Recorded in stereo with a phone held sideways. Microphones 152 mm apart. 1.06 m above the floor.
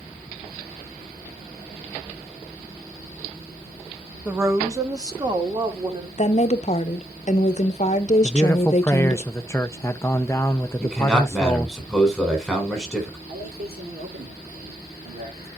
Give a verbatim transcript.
The rose and the skull of woman. Then they departed, and within five days' journey they came. The beautiful prayers of the church had gone down with the departing soul. You cannot, madam, suppose that I found much difficulty.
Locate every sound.
4.2 s a woman speaking: 10° right (ahead or behind), 1.5 m; by 6.1 s 35° right (ahead or behind), 3 m
6.2 s a woman speaking: 50° left (ahead or behind), 0.9 m
8.2 s a man speaking: 15° left (ahead or behind), 0.6 m
10.8 s a man speaking: 5° right (ahead or behind), 4.5 m
13.3 s a man speaking: 75° right (ahead or behind), 3.5 m